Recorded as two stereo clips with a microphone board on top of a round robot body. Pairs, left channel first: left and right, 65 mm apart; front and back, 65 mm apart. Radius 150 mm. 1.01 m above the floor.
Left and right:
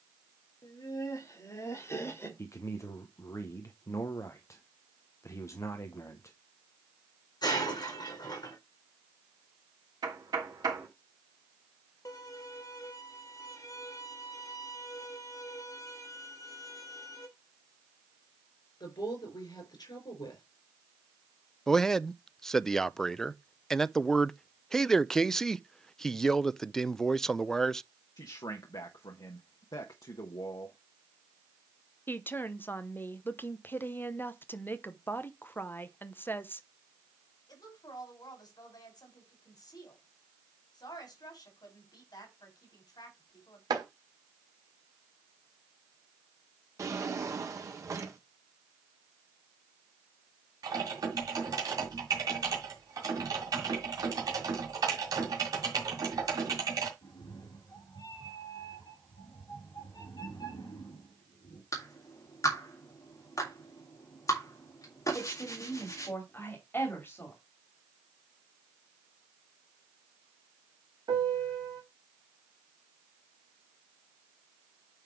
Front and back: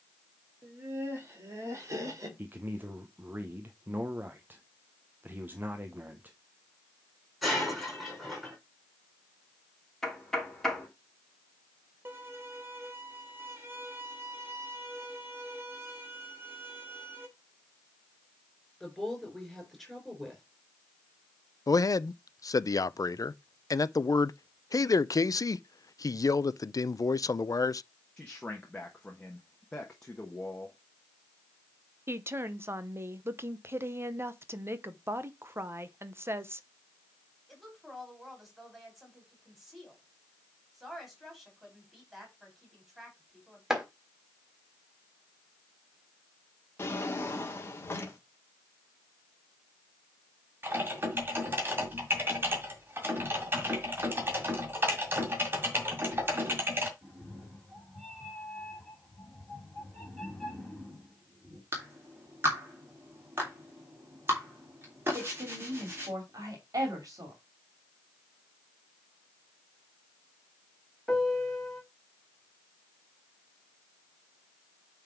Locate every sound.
0.6 s laughter: 120° left, 3.5 m; by 2.3 s 140° left, 3 m
2.4 s a man speaking: 125° left, 0.9 m
7.4 s breaking glass: 95° left, 5.5 m
10.0 s knocking: 80° right, 3 m
12.1 s a violin: 125° left, 1.4 m
18.8 s a woman speaking: 90° left, 4.5 m
21.7 s a man speaking: 10° left, 0.6 m
28.2 s a man speaking: 75° left, 1.1 m
32.1 s a woman speaking: 140° left, 1.1 m
37.5 s a woman speaking: 95° left, 5 m
43.7 s chopping: 95° right, 1.5 m
46.8 s a drawer: 50° right, 1.8 m
50.6 s typing on a keyboard: 125° right, 2.0 m
57.0 s a cat meowing: 100° left, 3.5 m
61.7 s a clap: 125° left, 3 m
65.1 s a woman speaking: 150° left, 2.5 m
71.1 s a piano: 90° right, 1.7 m